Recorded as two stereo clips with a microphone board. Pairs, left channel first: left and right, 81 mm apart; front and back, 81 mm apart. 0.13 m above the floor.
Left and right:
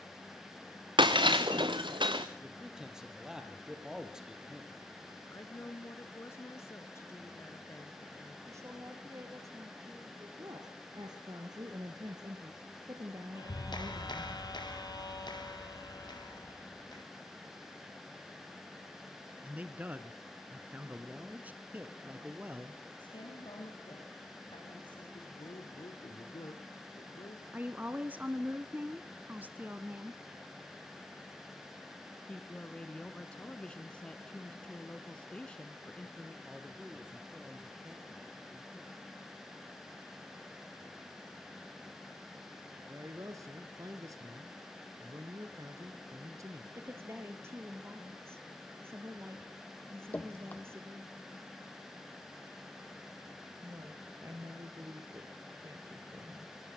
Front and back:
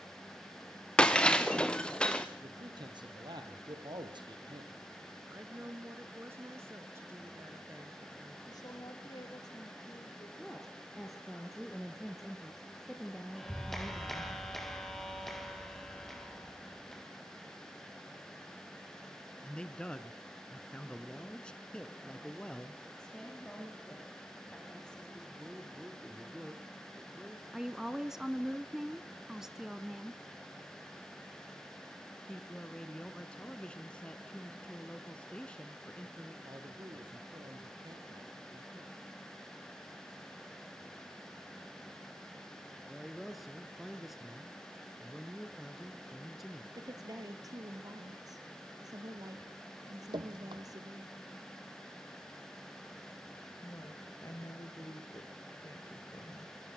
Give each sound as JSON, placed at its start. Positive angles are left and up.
{"t": 1.0, "sound": "breaking glass", "azimuth_deg": -80, "distance_m": 2.0}
{"t": 2.4, "sound": "a man speaking", "azimuth_deg": -170, "distance_m": 4.0}
{"t": 5.3, "sound": "a woman speaking", "azimuth_deg": 135, "distance_m": 1.5}
{"t": 8.5, "sound": "a woman speaking", "azimuth_deg": -40, "distance_m": 7.5}
{"t": 10.4, "sound": "a woman speaking", "azimuth_deg": -90, "distance_m": 2.5}
{"t": 13.3, "sound": "a clap", "azimuth_deg": 85, "distance_m": 3.0}
{"t": 19.4, "sound": "a man speaking", "azimuth_deg": -60, "distance_m": 1.3}
{"t": 23.0, "sound": "a woman speaking", "azimuth_deg": 80, "distance_m": 8.5}
{"t": 25.1, "sound": "a man speaking", "azimuth_deg": 95, "distance_m": 4.0}
{"t": 27.5, "sound": "a woman speaking", "azimuth_deg": -105, "distance_m": 1.1}
{"t": 32.2, "sound": "a woman speaking", "azimuth_deg": 45, "distance_m": 1.1}
{"t": 36.5, "sound": "a man speaking", "azimuth_deg": -165, "distance_m": 2.5}
{"t": 42.9, "sound": "a man speaking", "azimuth_deg": -95, "distance_m": 2.0}
{"t": 46.8, "sound": "a woman speaking", "azimuth_deg": -145, "distance_m": 3.5}
{"t": 50.1, "sound": "dripping", "azimuth_deg": 160, "distance_m": 1.5}
{"t": 53.6, "sound": "a woman speaking", "azimuth_deg": -45, "distance_m": 3.0}